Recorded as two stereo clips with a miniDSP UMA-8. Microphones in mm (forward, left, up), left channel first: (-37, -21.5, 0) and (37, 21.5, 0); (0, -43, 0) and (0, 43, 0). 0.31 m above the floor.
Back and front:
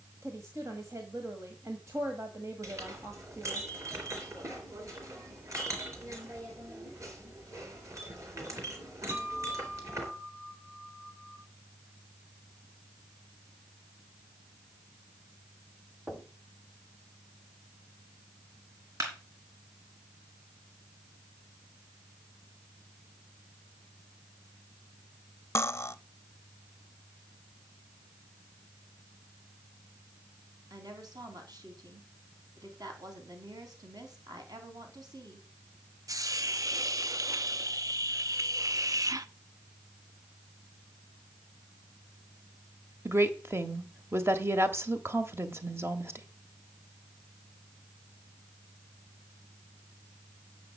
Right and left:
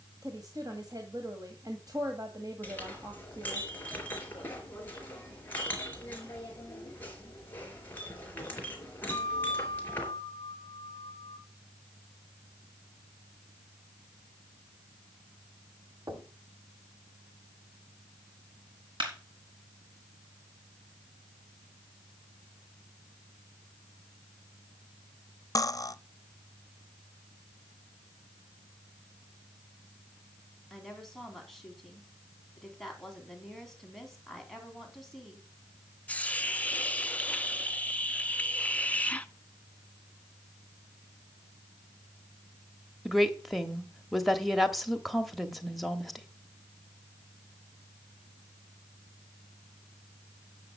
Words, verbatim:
Teddy stood on his head literally and tore about the neighborhood on Hawk two. I never saw much shooting, but if that wasn't the nearest to miss I ever want to see. The great thing was that he had absolute confidence in his honesty.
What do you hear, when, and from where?
0.2 s a woman speaking: 70° left, 1.8 m
2.6 s a clink: 20° right, 4 m
9.1 s a guitar: 35° right, 1.8 m
16.1 s knocking: 115° left, 1.8 m
19.0 s a clap: 80° left, 4 m
25.6 s cutlery clinking: 105° right, 0.6 m
30.7 s a woman speaking: straight ahead, 3 m
36.1 s a hiss: 15° right, 0.6 m
43.0 s a woman speaking: straight ahead, 1.2 m